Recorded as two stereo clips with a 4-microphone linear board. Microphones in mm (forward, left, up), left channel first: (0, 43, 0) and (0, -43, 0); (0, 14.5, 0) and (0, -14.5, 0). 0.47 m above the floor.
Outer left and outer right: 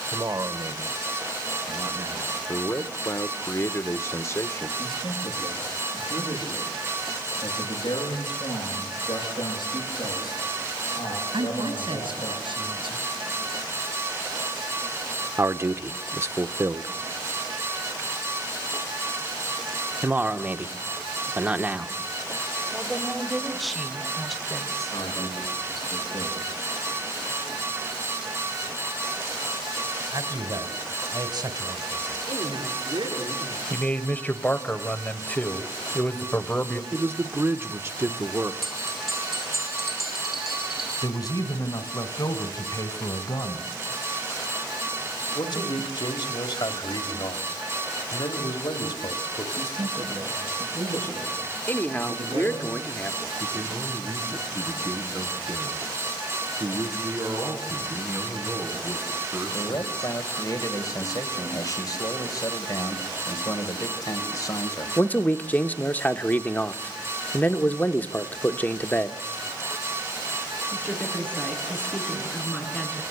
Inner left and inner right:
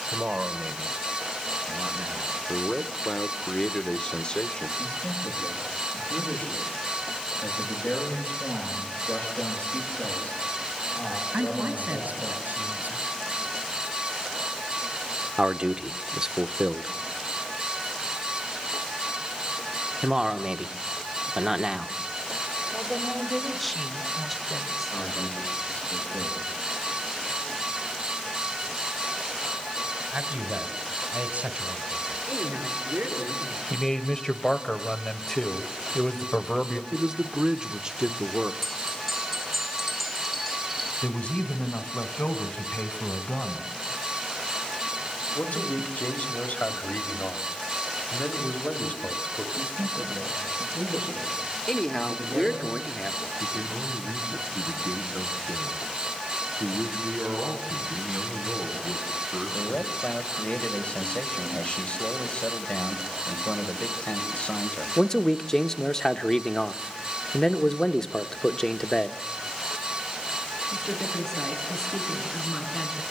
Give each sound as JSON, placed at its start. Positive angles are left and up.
{"t": 0.1, "sound": "a man speaking", "side_deg": -40, "distance_m": 1.4}
{"t": 2.5, "sound": "a man speaking", "side_deg": 35, "distance_m": 1.1}
{"t": 4.8, "sound": "a man speaking", "side_deg": 60, "distance_m": 8.0}
{"t": 11.3, "sound": "a man speaking", "side_deg": -80, "distance_m": 5.0}
{"t": 15.4, "sound": "a man speaking", "side_deg": -30, "distance_m": 0.8}
{"t": 20.0, "sound": "a man speaking", "side_deg": -15, "distance_m": 0.9}
{"t": 22.7, "sound": "a woman speaking", "side_deg": 0, "distance_m": 2.5}
{"t": 24.9, "sound": "a man speaking", "side_deg": 60, "distance_m": 5.5}
{"t": 30.1, "sound": "a man speaking", "side_deg": -50, "distance_m": 2.5}
{"t": 32.3, "sound": "a man speaking", "side_deg": -75, "distance_m": 7.5}
{"t": 33.7, "sound": "a man speaking", "side_deg": 20, "distance_m": 1.8}
{"t": 36.9, "sound": "a man speaking", "side_deg": -25, "distance_m": 1.0}
{"t": 38.6, "sound": "a bell", "side_deg": -5, "distance_m": 2.5}
{"t": 41.0, "sound": "a man speaking", "side_deg": 50, "distance_m": 2.0}
{"t": 45.4, "sound": "a man speaking", "side_deg": 65, "distance_m": 2.5}
{"t": 49.6, "sound": "a man speaking", "side_deg": -60, "distance_m": 8.0}
{"t": 51.7, "sound": "a man speaking", "side_deg": 20, "distance_m": 1.1}
{"t": 53.4, "sound": "a man speaking", "side_deg": -35, "distance_m": 5.5}
{"t": 59.5, "sound": "a man speaking", "side_deg": 45, "distance_m": 2.5}
{"t": 65.0, "sound": "a man speaking", "side_deg": 20, "distance_m": 0.8}
{"t": 70.7, "sound": "a woman speaking", "side_deg": 15, "distance_m": 7.0}